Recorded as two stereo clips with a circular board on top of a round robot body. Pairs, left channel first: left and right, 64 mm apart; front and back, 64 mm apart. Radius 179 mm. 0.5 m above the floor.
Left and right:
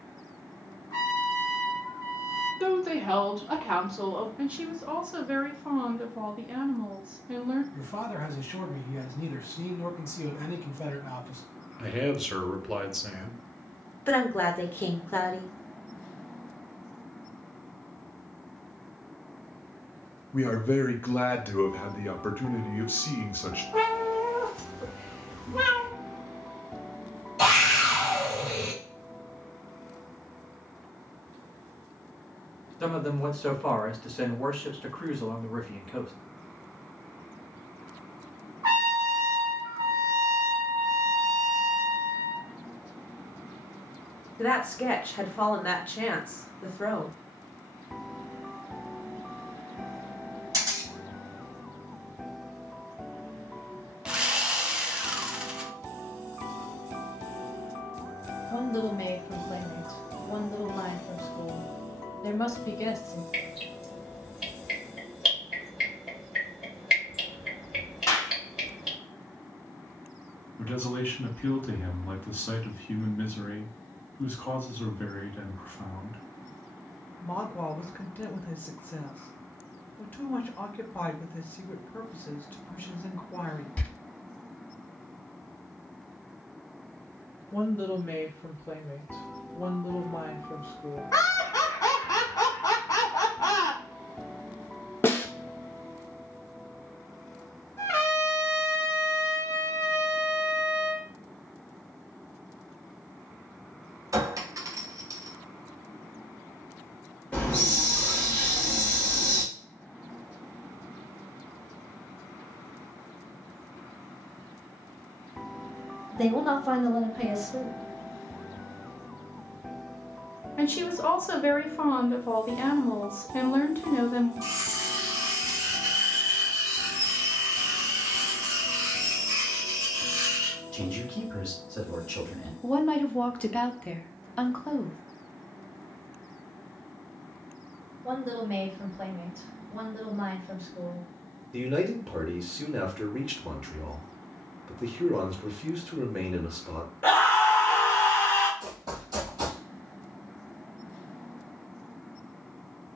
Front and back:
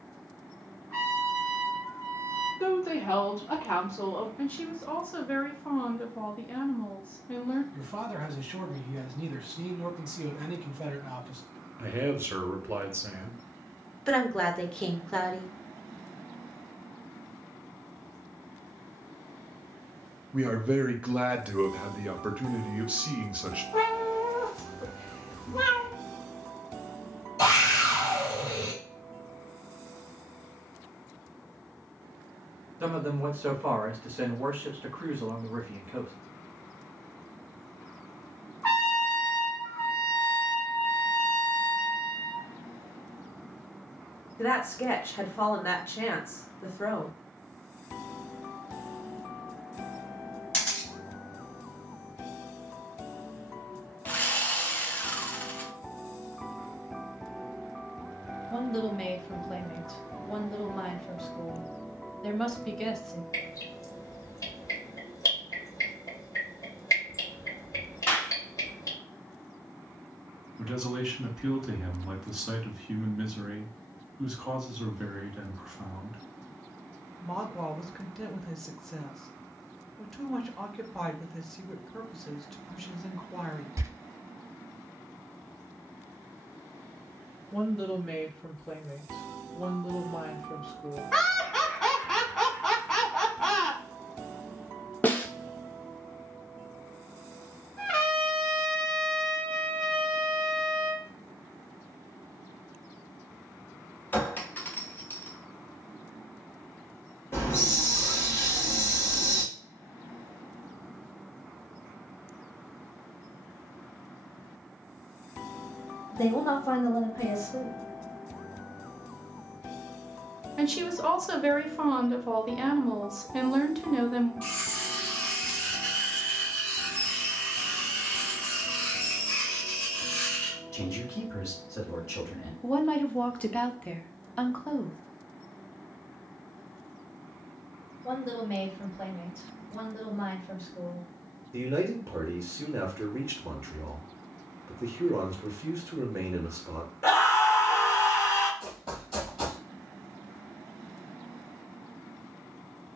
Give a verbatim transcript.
Though they held a council, and she was also very fond of all the animals, and learned. Your father has assured me he has neither seen nor concealed any Confederate officer. I have, sir, replied Sam. But I'm glad they came, Cloudy. We are very glad to have had the opportunity of seeing such. Some of them went so far as to send warships to cruise along the Riffian coast. That sketch had fallen that chance, the throne. One little maid from Playmate, one little line from school. There must be guests in... Her desolation appealed to him like the sight of human misery, whose causes are varied and profound. Magua was content with his success, but too much occupied with his secret purposes to push his inquiry. One little maid from Playmate, one little mind from school. They will not find the Lenape asleep. And she was also very fond of all the animals, and learned to know them. Change your keepers, said Lord Chiltern. One might have walked about there, unclothed. One little maid from Playmate, one little mind from school. The uniting party soon after reached Montreal, but the Hurons refused to remain in a spot.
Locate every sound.
0.9 s a trumpet: 65° left, 1.1 m
2.6 s a woman speaking: 5° right, 1.4 m
4.4 s a woman speaking: 35° right, 0.7 m
7.7 s a man speaking: 95° left, 1.1 m
11.8 s a man speaking: 170° right, 0.9 m
14.1 s a woman speaking: 65° left, 0.8 m
20.3 s a man speaking: 125° left, 0.7 m
23.7 s a cat meowing: 10° left, 1.2 m
27.4 s a scream: 5° right, 1.7 m
32.8 s a man speaking: 165° left, 1.3 m
38.6 s a trumpet: 70° right, 1.2 m
44.4 s a woman speaking: 35° left, 0.9 m
50.5 s a camera shutter: 65° right, 1.4 m
54.0 s sawing: 30° right, 0.7 m
58.5 s a woman speaking: 85° left, 0.9 m
63.3 s dripping: 5° right, 1.7 m
68.1 s a clap: 55° left, 1.1 m
70.6 s a man speaking: 105° left, 1.3 m
77.2 s a woman speaking: 80° left, 0.9 m
83.8 s a door slam: 160° left, 0.7 m
87.5 s a woman speaking: 70° left, 1.3 m
91.1 s laughter: 80° left, 1.0 m
95.0 s a snare drum: 50° left, 0.7 m
97.8 s a trumpet: 70° left, 1.6 m
104.1 s a clink: 60° right, 0.6 m
107.3 s a hiss: 30° left, 1.2 m
116.1 s a woman speaking: 5° right, 1.0 m
120.6 s a woman speaking: 100° left, 0.8 m
124.4 s cutlery clinking: 65° right, 1.1 m
130.7 s a man speaking: 20° left, 1.8 m
132.6 s a woman speaking: 45° left, 0.7 m
138.0 s a woman speaking: 40° right, 1.5 m
141.5 s a man speaking: 165° right, 0.8 m
147.0 s a scream: 35° left, 1.3 m
148.6 s running footsteps: 90° right, 0.8 m